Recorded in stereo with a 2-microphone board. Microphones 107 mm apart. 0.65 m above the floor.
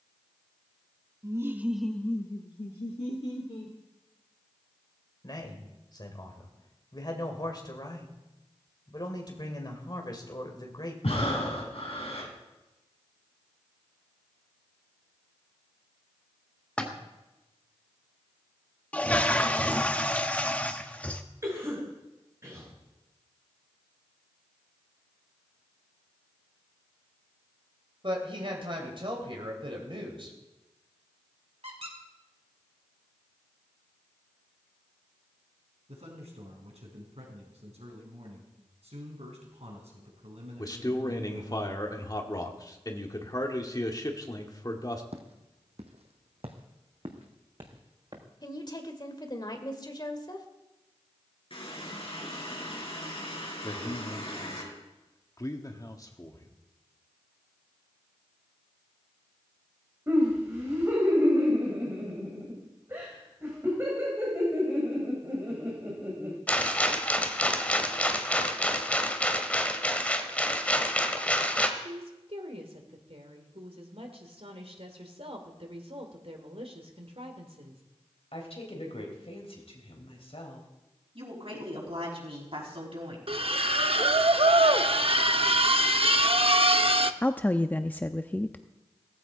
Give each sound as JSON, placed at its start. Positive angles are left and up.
{"t": 1.2, "sound": "laughter", "side_deg": -30, "distance_m": 1.3}
{"t": 5.2, "sound": "a man speaking", "side_deg": 40, "distance_m": 3.0}
{"t": 11.0, "sound": "breathing", "side_deg": 70, "distance_m": 3.5}
{"t": 16.8, "sound": "a splash", "side_deg": 10, "distance_m": 1.9}
{"t": 18.9, "sound": "a toilet flushing", "side_deg": 15, "distance_m": 1.0}
{"t": 21.4, "sound": "a cough", "side_deg": -30, "distance_m": 9.0}
{"t": 28.0, "sound": "a man speaking", "side_deg": -50, "distance_m": 3.0}
{"t": 31.6, "sound": "a squeak", "side_deg": -65, "distance_m": 3.0}
{"t": 35.9, "sound": "a man speaking", "side_deg": -75, "distance_m": 5.5}
{"t": 40.6, "sound": "a man speaking", "side_deg": 35, "distance_m": 1.8}
{"t": 45.1, "sound": "footsteps", "side_deg": -70, "distance_m": 1.7}
{"t": 48.4, "sound": "a woman speaking", "side_deg": 40, "distance_m": 2.0}
{"t": 51.5, "sound": "a running tap", "side_deg": 55, "distance_m": 5.5}
{"t": 53.6, "sound": "a man speaking", "side_deg": 35, "distance_m": 1.6}
{"t": 60.1, "sound": "laughter", "side_deg": -25, "distance_m": 3.5}
{"t": 66.5, "sound": "a rattle", "side_deg": 15, "distance_m": 1.5}
{"t": 71.8, "sound": "a woman speaking", "side_deg": -65, "distance_m": 2.5}
{"t": 78.3, "sound": "a woman speaking", "side_deg": 65, "distance_m": 4.0}
{"t": 81.2, "sound": "a woman speaking", "side_deg": -60, "distance_m": 5.5}
{"t": 83.3, "sound": "a splash", "side_deg": -60, "distance_m": 0.6}
{"t": 87.2, "sound": "a woman speaking", "side_deg": 15, "distance_m": 0.5}